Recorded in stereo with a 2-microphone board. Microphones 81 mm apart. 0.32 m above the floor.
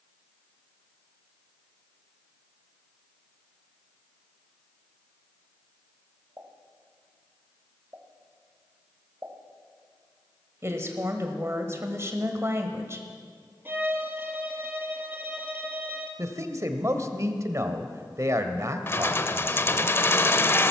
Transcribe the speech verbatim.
It is formed of words from the Chinook language. The things they most need to know, they are not taught.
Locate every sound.
6.4 s a pop: 35° right (ahead or behind), 1.5 m
10.6 s a woman speaking: 35° right (ahead or behind), 1.5 m
13.7 s a violin: 30° right (ahead or behind), 1.7 m
16.2 s a man speaking: 40° right (ahead or behind), 1.1 m
18.9 s keys jangling: 30° left (ahead or behind), 0.6 m